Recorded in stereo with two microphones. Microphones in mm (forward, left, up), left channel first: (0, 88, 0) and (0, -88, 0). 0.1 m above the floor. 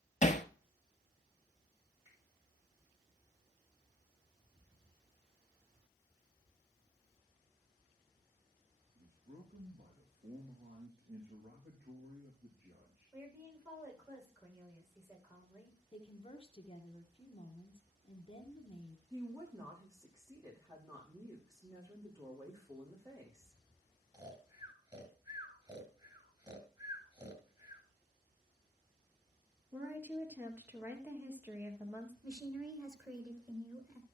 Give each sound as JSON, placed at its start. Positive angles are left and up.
{"t": 0.2, "sound": "hammering", "side_deg": 45, "distance_m": 0.9}
{"t": 2.0, "sound": "a finger snap", "side_deg": -10, "distance_m": 4.0}
{"t": 8.9, "sound": "a man speaking", "side_deg": -50, "distance_m": 4.0}
{"t": 13.1, "sound": "a woman speaking", "side_deg": -15, "distance_m": 8.0}
{"t": 15.9, "sound": "a woman speaking", "side_deg": 30, "distance_m": 1.3}
{"t": 19.1, "sound": "a woman speaking", "side_deg": -20, "distance_m": 6.0}
{"t": 24.1, "sound": "snoring", "side_deg": -25, "distance_m": 1.8}
{"t": 29.7, "sound": "a woman speaking", "side_deg": -10, "distance_m": 1.9}
{"t": 32.2, "sound": "a woman speaking", "side_deg": -20, "distance_m": 1.4}